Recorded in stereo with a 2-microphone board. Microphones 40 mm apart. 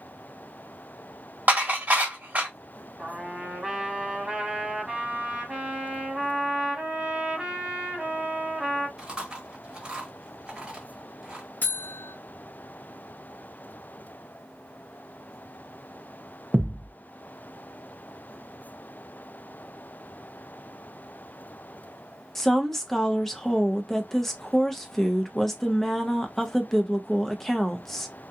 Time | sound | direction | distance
1.5 | dishes clattering | 50° right (ahead or behind) | 1.6 m
3.0 | a trumpet | 20° right (ahead or behind) | 1.2 m
9.0 | chewing | 25° right (ahead or behind) | 1.4 m
11.6 | a buzzer | 55° left (ahead or behind) | 0.6 m
16.5 | a thud | 45° right (ahead or behind) | 0.8 m
22.4 | a woman speaking | 10° left (ahead or behind) | 0.8 m